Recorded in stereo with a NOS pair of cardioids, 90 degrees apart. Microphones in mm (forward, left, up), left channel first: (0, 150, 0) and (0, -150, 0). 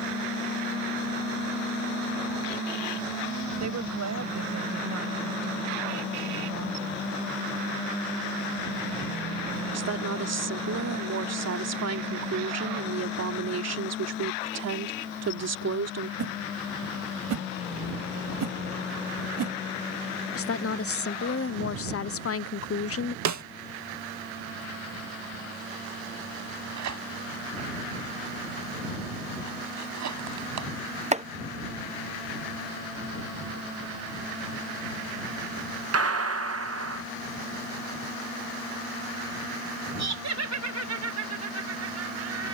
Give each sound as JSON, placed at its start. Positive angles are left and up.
{"t": 3.6, "sound": "a woman speaking", "azimuth_deg": -60}
{"t": 9.7, "sound": "a woman speaking", "azimuth_deg": -55}
{"t": 16.2, "sound": "a whoosh", "azimuth_deg": -65}
{"t": 20.4, "sound": "a woman speaking", "azimuth_deg": 50}
{"t": 23.2, "sound": "a snare drum", "azimuth_deg": -65}
{"t": 26.8, "sound": "tearing paper", "azimuth_deg": -65}
{"t": 31.1, "sound": "chopping", "azimuth_deg": -20}
{"t": 35.9, "sound": "a gunshot", "azimuth_deg": -55}
{"t": 40.0, "sound": "laughter", "azimuth_deg": -60}